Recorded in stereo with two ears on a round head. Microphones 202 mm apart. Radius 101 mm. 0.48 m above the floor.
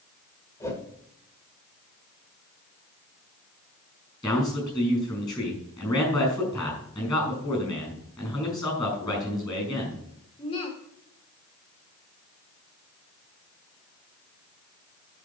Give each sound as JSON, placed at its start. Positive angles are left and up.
{"t": 0.6, "sound": "a whoosh", "side_deg": 15, "distance_m": 1.4}
{"t": 4.2, "sound": "a man speaking", "side_deg": 15, "distance_m": 5.5}
{"t": 10.4, "sound": "a woman speaking", "side_deg": 25, "distance_m": 1.1}